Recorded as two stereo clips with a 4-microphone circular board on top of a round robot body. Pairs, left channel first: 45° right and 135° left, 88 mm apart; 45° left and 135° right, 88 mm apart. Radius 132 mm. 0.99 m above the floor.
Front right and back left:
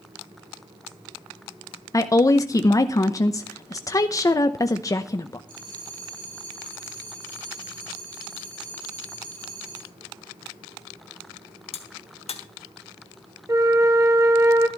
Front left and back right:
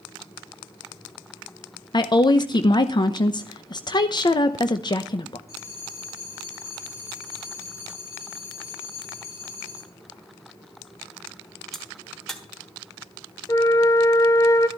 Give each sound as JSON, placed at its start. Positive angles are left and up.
{"t": 1.9, "sound": "a woman speaking", "azimuth_deg": 5, "distance_m": 0.9}
{"t": 5.5, "sound": "a bell", "azimuth_deg": 105, "distance_m": 9.5}
{"t": 11.7, "sound": "a crack", "azimuth_deg": -45, "distance_m": 1.4}
{"t": 13.5, "sound": "a flute", "azimuth_deg": 90, "distance_m": 1.2}